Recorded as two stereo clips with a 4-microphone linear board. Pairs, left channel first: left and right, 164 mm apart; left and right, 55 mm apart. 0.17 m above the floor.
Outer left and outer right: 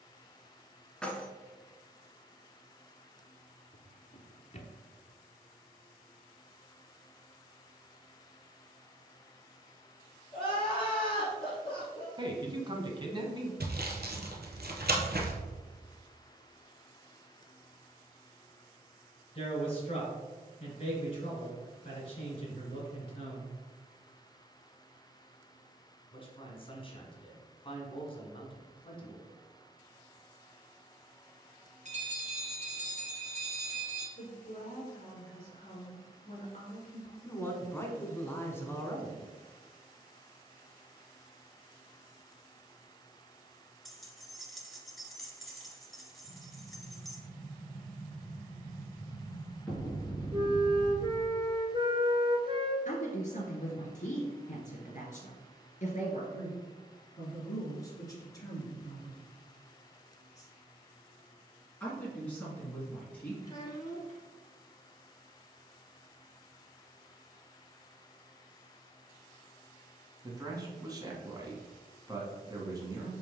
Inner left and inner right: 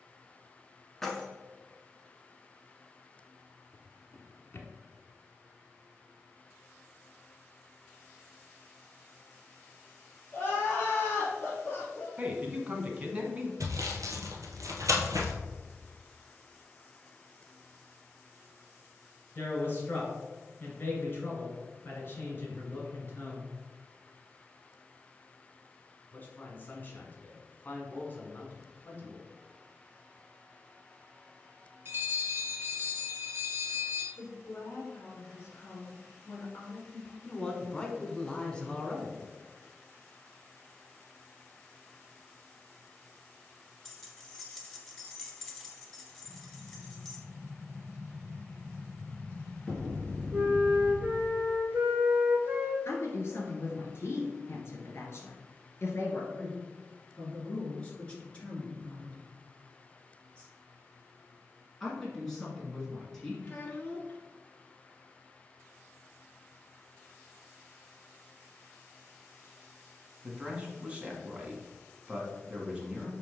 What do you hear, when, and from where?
1.0 s keys jangling: 5° left (ahead or behind), 1.1 m
3.7 s a drawer: 45° left (ahead or behind), 0.8 m
10.3 s crying: 30° left (ahead or behind), 3 m
12.2 s a man speaking: 30° right (ahead or behind), 1.1 m
13.6 s sawing: 80° right, 1.2 m
19.4 s a man speaking: 35° left (ahead or behind), 2.5 m
26.1 s a man speaking: 35° left (ahead or behind), 1.6 m
31.9 s a bell: 45° right (ahead or behind), 1.7 m
34.2 s a woman speaking: 40° left (ahead or behind), 1.5 m
37.2 s a man speaking: 15° left (ahead or behind), 1.2 m
43.9 s keys jangling: centre (ahead or behind), 1.6 m
46.2 s an explosion: 5° left (ahead or behind), 3 m
50.3 s a flute: 30° right (ahead or behind), 1.2 m
52.9 s a woman speaking: 50° left (ahead or behind), 2.5 m
56.3 s a man speaking: 20° left (ahead or behind), 2 m
61.8 s a woman speaking: 10° left (ahead or behind), 2.5 m
63.4 s a child speaking: 25° left (ahead or behind), 0.8 m
70.2 s a man speaking: 20° right (ahead or behind), 1.5 m